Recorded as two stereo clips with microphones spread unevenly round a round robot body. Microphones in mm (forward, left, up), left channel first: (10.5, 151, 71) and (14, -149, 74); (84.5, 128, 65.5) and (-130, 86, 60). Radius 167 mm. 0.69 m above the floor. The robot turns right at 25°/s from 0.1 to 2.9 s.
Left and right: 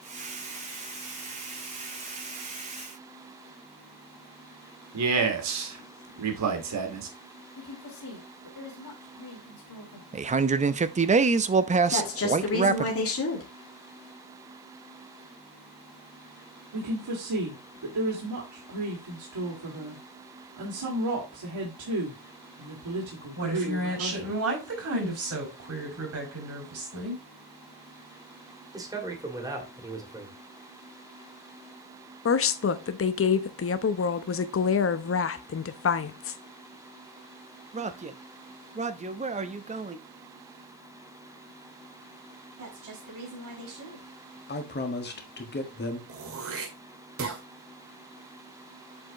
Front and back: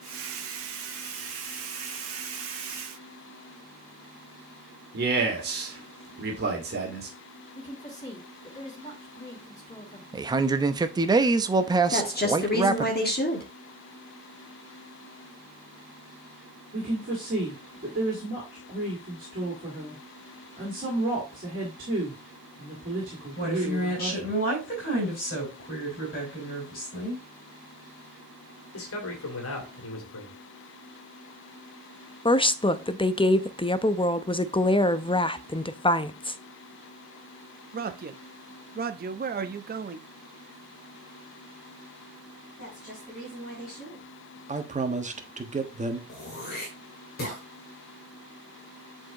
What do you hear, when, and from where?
4.9 s a man speaking: 120° right, 2 m
7.5 s a woman speaking: 65° left, 3 m
10.1 s a man speaking: 125° right, 0.6 m
11.9 s a woman speaking: 50° left, 1.8 m
16.7 s a woman speaking: 115° right, 2 m
23.4 s a woman speaking: 50° right, 4.5 m
28.7 s a man speaking: 10° right, 2.5 m
32.2 s a woman speaking: 75° left, 0.7 m
37.7 s a man speaking: 150° right, 0.8 m
42.6 s a woman speaking: 45° right, 4 m
44.5 s a man speaking: 140° left, 1.5 m
46.1 s throat clearing: 45° right, 2 m